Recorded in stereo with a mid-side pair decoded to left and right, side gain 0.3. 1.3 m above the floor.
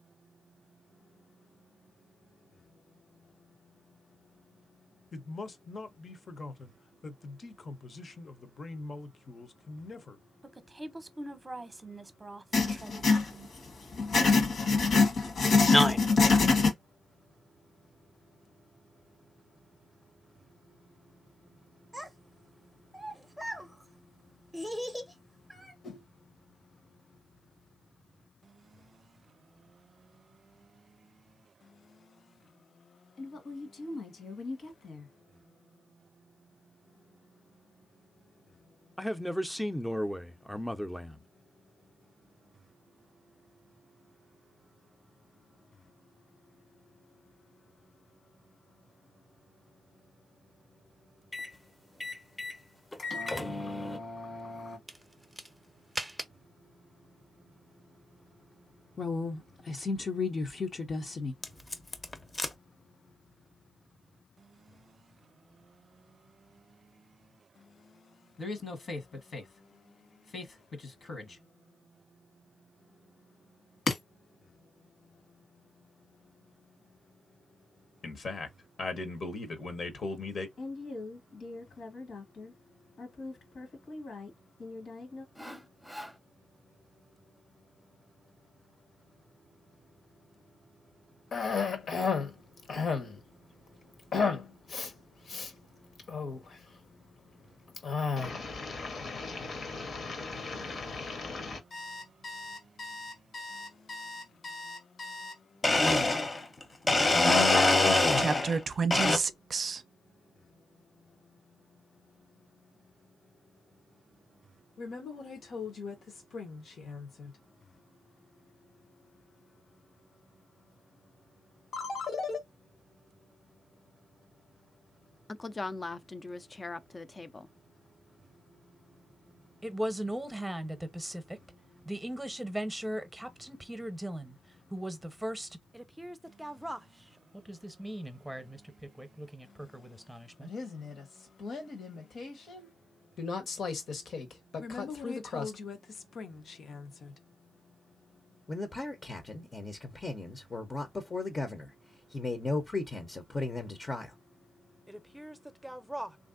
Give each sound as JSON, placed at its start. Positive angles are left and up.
{"t": 5.1, "sound": "a man speaking", "azimuth_deg": 50, "distance_m": 0.8}
{"t": 10.4, "sound": "a woman speaking", "azimuth_deg": -25, "distance_m": 0.8}
{"t": 12.5, "sound": "writing", "azimuth_deg": 70, "distance_m": 1.3}
{"t": 15.7, "sound": "a man speaking", "azimuth_deg": 10, "distance_m": 0.9}
{"t": 21.9, "sound": "a child speaking", "azimuth_deg": 5, "distance_m": 0.8}
{"t": 25.8, "sound": "a whoosh", "azimuth_deg": 60, "distance_m": 1.0}
{"t": 33.2, "sound": "a woman speaking", "azimuth_deg": 65, "distance_m": 1.2}
{"t": 39.0, "sound": "a man speaking", "azimuth_deg": 0, "distance_m": 0.6}
{"t": 51.3, "sound": "a microwave", "azimuth_deg": 10, "distance_m": 0.7}
{"t": 53.0, "sound": "a microwave", "azimuth_deg": 60, "distance_m": 1.2}
{"t": 54.9, "sound": "a crack", "azimuth_deg": -10, "distance_m": 0.7}
{"t": 59.0, "sound": "a woman speaking", "azimuth_deg": 50, "distance_m": 0.7}
{"t": 61.4, "sound": "tape being pulled", "azimuth_deg": 30, "distance_m": 0.8}
{"t": 68.4, "sound": "a man speaking", "azimuth_deg": 60, "distance_m": 1.2}
{"t": 73.9, "sound": "breaking glass", "azimuth_deg": 70, "distance_m": 1.4}
{"t": 78.0, "sound": "a man speaking", "azimuth_deg": 55, "distance_m": 0.9}
{"t": 80.6, "sound": "a woman speaking", "azimuth_deg": 65, "distance_m": 1.2}
{"t": 85.3, "sound": "sawing", "azimuth_deg": 0, "distance_m": 0.9}
{"t": 91.3, "sound": "a cough", "azimuth_deg": 70, "distance_m": 1.1}
{"t": 98.2, "sound": "boiling", "azimuth_deg": 60, "distance_m": 1.0}
{"t": 101.7, "sound": "an alarm clock", "azimuth_deg": 55, "distance_m": 1.1}
{"t": 105.6, "sound": "a blender", "azimuth_deg": 35, "distance_m": 0.9}
{"t": 108.2, "sound": "a woman speaking", "azimuth_deg": -60, "distance_m": 0.6}
{"t": 114.8, "sound": "a woman speaking", "azimuth_deg": 65, "distance_m": 0.9}
{"t": 121.7, "sound": "a ringtone", "azimuth_deg": 70, "distance_m": 1.1}
{"t": 125.3, "sound": "a woman speaking", "azimuth_deg": 30, "distance_m": 0.5}
{"t": 129.6, "sound": "a woman speaking", "azimuth_deg": -10, "distance_m": 0.9}
{"t": 135.7, "sound": "a woman speaking", "azimuth_deg": -10, "distance_m": 0.6}
{"t": 137.3, "sound": "a man speaking", "azimuth_deg": -5, "distance_m": 0.9}
{"t": 140.4, "sound": "a woman speaking", "azimuth_deg": 65, "distance_m": 1.1}
{"t": 143.2, "sound": "a man speaking", "azimuth_deg": 70, "distance_m": 1.1}
{"t": 144.6, "sound": "a woman speaking", "azimuth_deg": 65, "distance_m": 0.7}
{"t": 148.5, "sound": "a man speaking", "azimuth_deg": 35, "distance_m": 0.7}
{"t": 154.9, "sound": "a woman speaking", "azimuth_deg": -10, "distance_m": 0.8}